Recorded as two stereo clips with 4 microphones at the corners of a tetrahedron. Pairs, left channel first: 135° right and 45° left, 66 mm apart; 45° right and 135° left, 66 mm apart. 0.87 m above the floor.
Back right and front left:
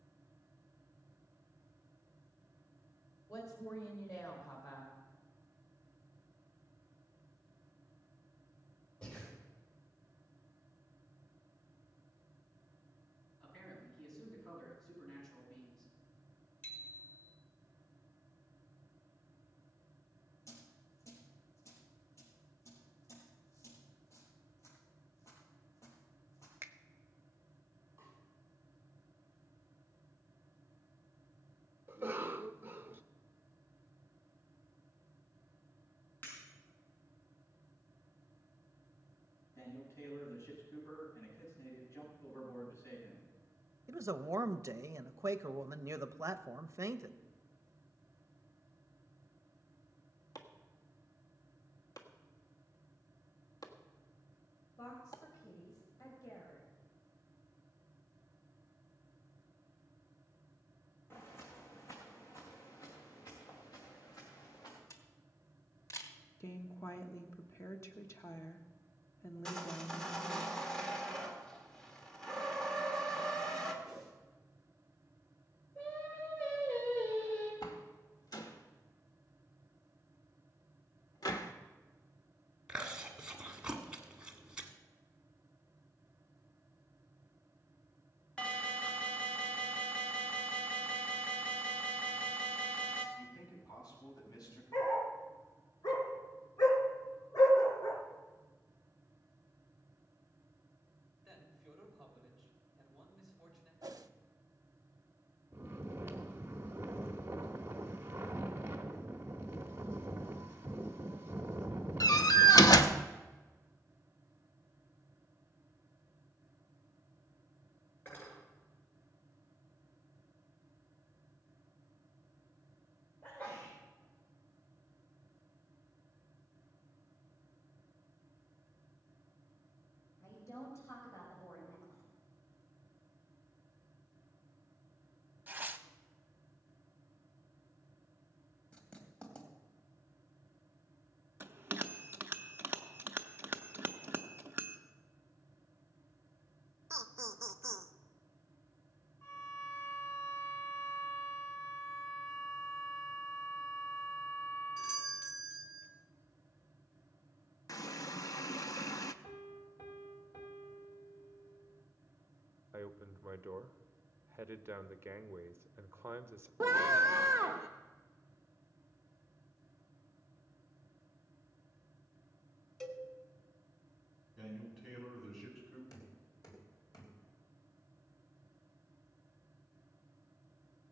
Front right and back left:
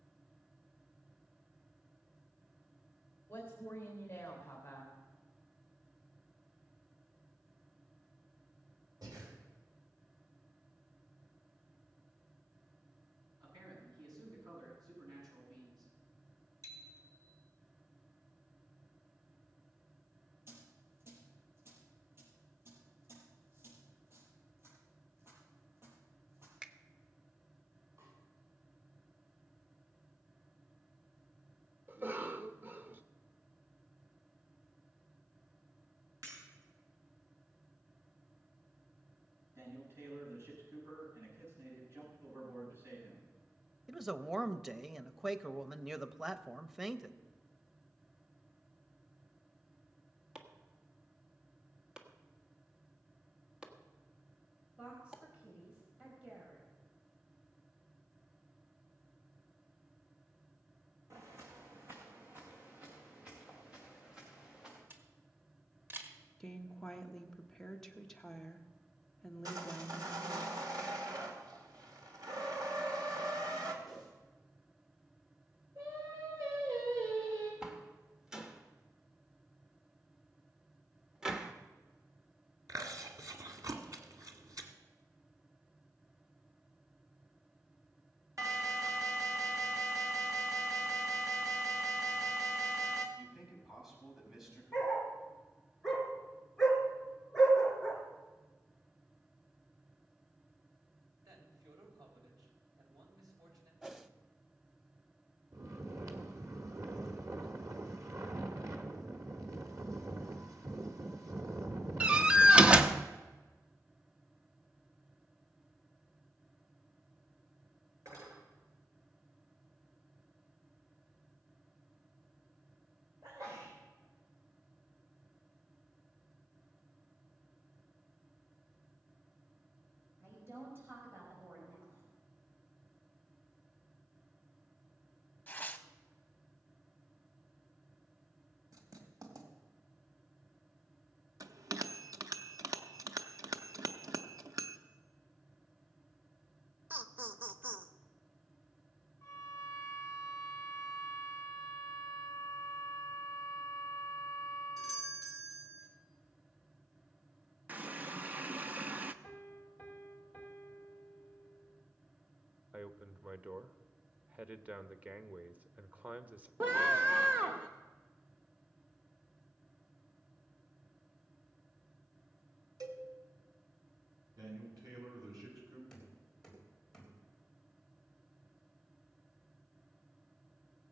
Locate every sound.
3.3 s a woman speaking: 105° right, 4 m
9.0 s breathing: 150° left, 4 m
13.4 s a man speaking: 140° left, 8 m
16.6 s a bicycle bell: 155° left, 2 m
20.5 s a dropped coin: 175° right, 5.5 m
26.6 s a finger snap: 65° left, 0.8 m
28.0 s a snare drum: 90° left, 7.5 m
31.9 s a cough: 90° left, 0.8 m
36.2 s breaking glass: 165° left, 6 m
39.5 s a man speaking: 175° right, 6.5 m
43.9 s a man speaking: 50° left, 0.7 m
50.4 s chopping: 150° right, 1.4 m
54.8 s a woman speaking: 155° right, 4 m
61.1 s footsteps: 170° left, 3.5 m; by 64.8 s 145° right, 6 m
64.9 s a camera shutter: 170° right, 1.6 m
66.4 s a woman speaking: 125° right, 1.2 m
69.5 s sawing: 145° left, 2 m
73.8 s a whoosh: 135° left, 5 m
75.8 s singing: 160° left, 7.5 m
77.6 s a door slam: 145° right, 1.4 m
82.7 s chewing: 120° left, 1.5 m
88.4 s an alarm: 155° left, 1.8 m
93.2 s a man speaking: 140° right, 6.5 m
94.7 s a dog barking: 130° right, 3.5 m
101.2 s a man speaking: 135° left, 4.5 m
103.8 s a whoosh: 55° left, 0.7 m
105.5 s snoring: 100° left, 1.4 m
112.0 s a door slam: 155° right, 0.8 m
118.0 s cutlery clinking: 165° left, 7.5 m
123.2 s a sneeze: 160° left, 3.5 m
130.2 s a woman speaking: 175° right, 5 m
135.5 s tearing paper: straight ahead, 0.7 m
138.7 s writing: 155° left, 2 m
141.4 s a bell: 100° left, 0.6 m
146.9 s laughter: 80° left, 0.8 m
149.2 s a violin: 90° right, 3 m
154.8 s a doorbell: 120° left, 2.5 m
157.7 s a running tap: 160° right, 0.5 m
159.2 s a piano: 110° right, 1.1 m
162.7 s a man speaking: 80° left, 0.7 m
166.6 s a scream: 85° left, 0.6 m
172.8 s a cowbell: 145° left, 1.6 m
174.4 s a man speaking: 135° left, 8 m
175.9 s knocking: 125° right, 4 m